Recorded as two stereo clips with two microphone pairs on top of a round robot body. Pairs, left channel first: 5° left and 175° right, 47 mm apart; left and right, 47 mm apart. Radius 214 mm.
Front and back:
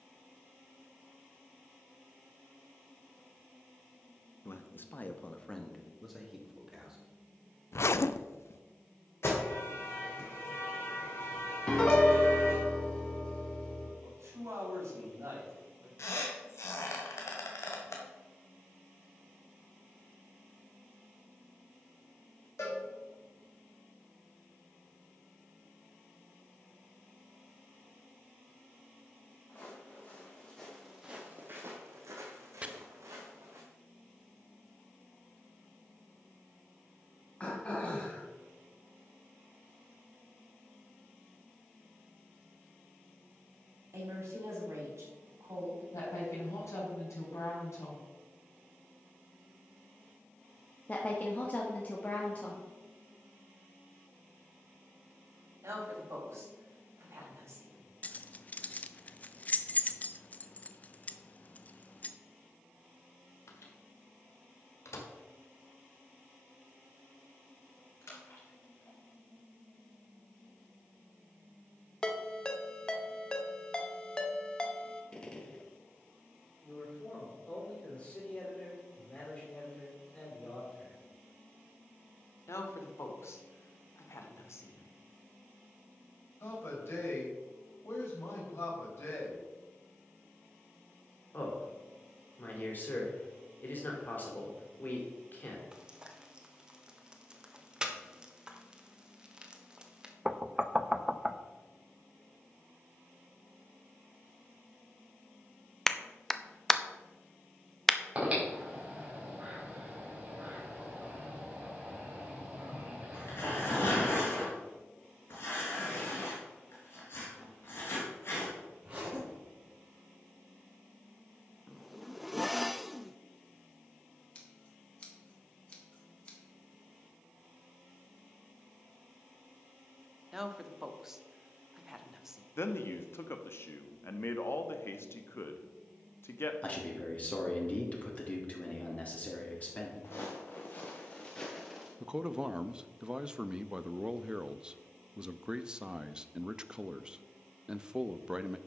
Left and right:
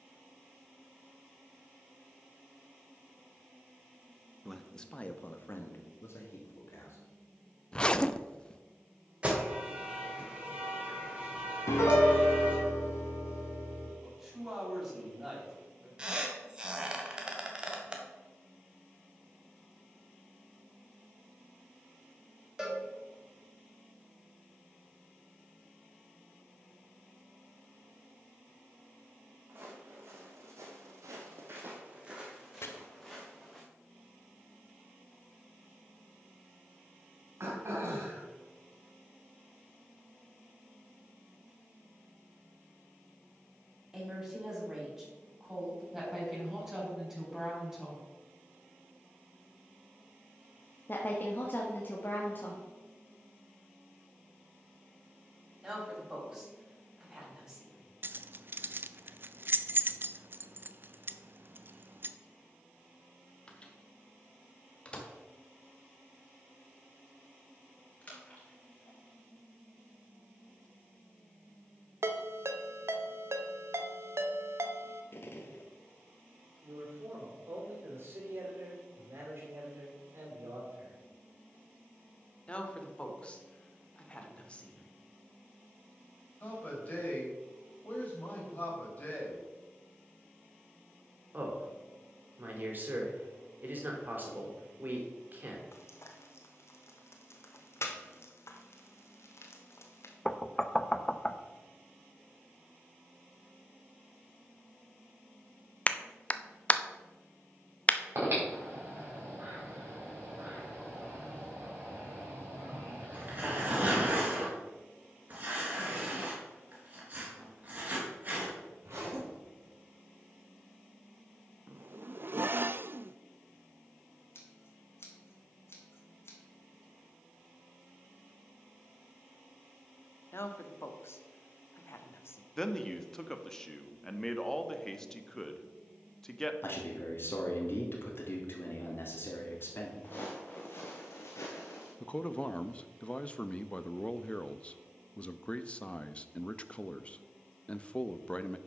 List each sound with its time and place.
4.5 s a man speaking: 5° right, 1.4 m; by 7.0 s 105° left, 2.5 m
7.7 s a zipper: 20° left, 0.6 m
9.2 s an alarm: 30° right, 2.5 m
11.7 s a piano: 75° left, 1.0 m
14.0 s a man speaking: 165° right, 5.5 m
16.0 s a squeak: 20° right, 1.6 m
22.6 s a cowbell: 15° right, 3.5 m
29.5 s footsteps: 50° right, 2.5 m; by 33.6 s 175° left, 3.5 m
32.6 s chopping: 120° left, 0.8 m
37.4 s throat clearing: 65° right, 2.5 m
43.9 s a woman speaking: 165° right, 5 m
45.9 s a woman speaking: 15° right, 4 m
50.9 s a woman speaking: 55° left, 1.8 m
55.6 s a woman speaking: 160° right, 5 m
58.0 s keys jangling: 55° right, 0.7 m
63.5 s a microwave: 20° left, 1.7 m
68.0 s a splash: 30° left, 3.5 m
72.0 s a ringtone: 70° right, 1.0 m
75.1 s a gunshot: 75° left, 1.6 m
76.6 s a man speaking: 65° right, 3 m
82.5 s a woman speaking: 25° left, 1.8 m
86.4 s a man speaking: 35° left, 4 m
91.3 s a man speaking: 45° right, 3 m
95.7 s frying: 110° left, 1.4 m
100.2 s knocking: 165° left, 1.0 m
105.9 s a clap: 95° left, 1.0 m
108.2 s breathing: 120° right, 5.5 m
113.1 s tearing paper: 35° right, 3 m
118.8 s a zipper: 115° right, 4.5 m
121.7 s a zipper: 100° right, 0.5 m
124.3 s scissors: 65° left, 3 m
130.3 s a woman speaking: 110° left, 1.3 m
132.6 s a man speaking: 10° left, 1.3 m
136.6 s a man speaking: 60° left, 2 m
140.0 s footsteps: 40° left, 1.5 m; by 141.9 s 100° left, 0.9 m
142.0 s a man speaking: 140° left, 0.8 m